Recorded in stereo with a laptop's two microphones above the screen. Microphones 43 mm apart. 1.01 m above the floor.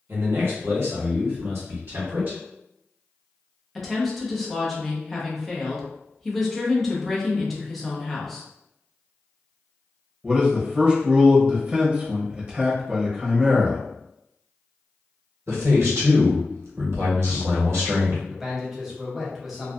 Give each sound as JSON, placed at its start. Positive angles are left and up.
{"t": 0.1, "sound": "a man speaking", "side_deg": -55, "distance_m": 1.0}
{"t": 3.8, "sound": "a woman speaking", "side_deg": 0, "distance_m": 0.6}
{"t": 10.2, "sound": "a man speaking", "side_deg": -35, "distance_m": 0.9}
{"t": 15.5, "sound": "a man speaking", "side_deg": -70, "distance_m": 1.2}
{"t": 18.3, "sound": "a man speaking", "side_deg": -5, "distance_m": 0.9}